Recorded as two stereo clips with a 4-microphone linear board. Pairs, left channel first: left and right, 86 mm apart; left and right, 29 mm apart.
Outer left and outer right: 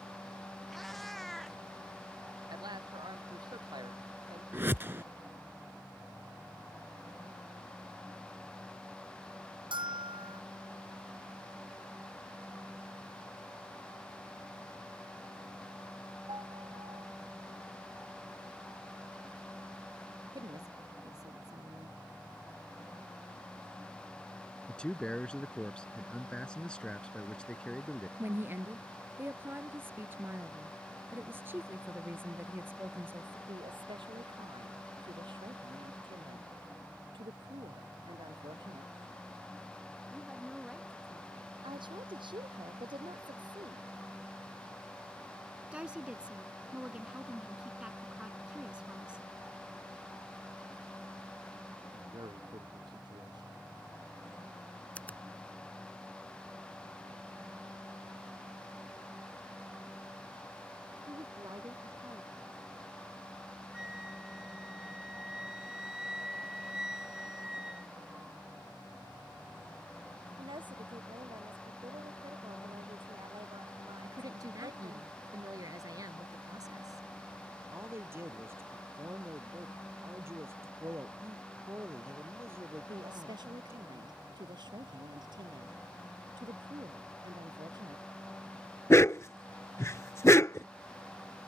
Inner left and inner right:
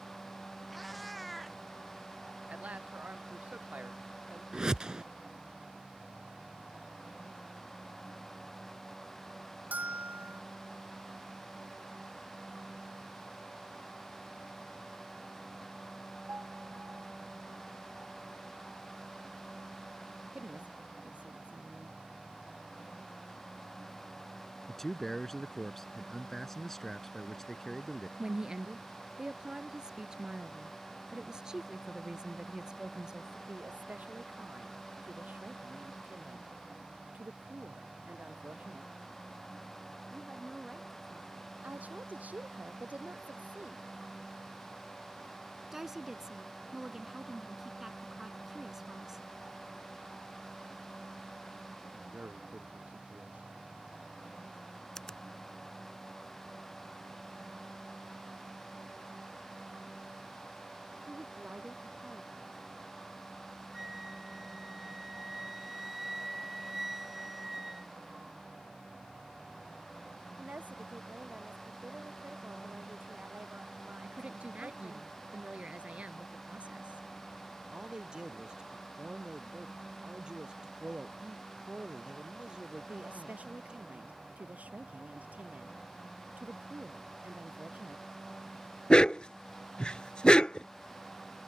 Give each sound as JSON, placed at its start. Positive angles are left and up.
{"t": 0.7, "sound": "a cat meowing", "side_deg": 0}
{"t": 2.5, "sound": "a man speaking", "side_deg": -60}
{"t": 4.5, "sound": "a whoosh", "side_deg": -25}
{"t": 9.7, "sound": "a bell", "side_deg": -75}
{"t": 16.3, "sound": "a piano", "side_deg": -60}
{"t": 20.3, "sound": "a woman speaking", "side_deg": -50}
{"t": 24.7, "sound": "a man speaking", "side_deg": 10}
{"t": 28.2, "sound": "a woman speaking", "side_deg": -25}
{"t": 33.5, "sound": "a woman speaking", "side_deg": -70}
{"t": 40.1, "sound": "a woman speaking", "side_deg": -5}
{"t": 41.6, "sound": "a woman speaking", "side_deg": -70}
{"t": 45.7, "sound": "a woman speaking", "side_deg": -15}
{"t": 51.9, "sound": "a man speaking", "side_deg": -60}
{"t": 55.0, "sound": "a finger snap", "side_deg": 20}
{"t": 61.1, "sound": "a woman speaking", "side_deg": -45}
{"t": 63.7, "sound": "a flute", "side_deg": -10}
{"t": 70.4, "sound": "a woman speaking", "side_deg": -70}
{"t": 74.0, "sound": "a woman speaking", "side_deg": -50}
{"t": 77.7, "sound": "a man speaking", "side_deg": -30}
{"t": 82.9, "sound": "a woman speaking", "side_deg": -60}
{"t": 88.9, "sound": "a dog barking", "side_deg": 35}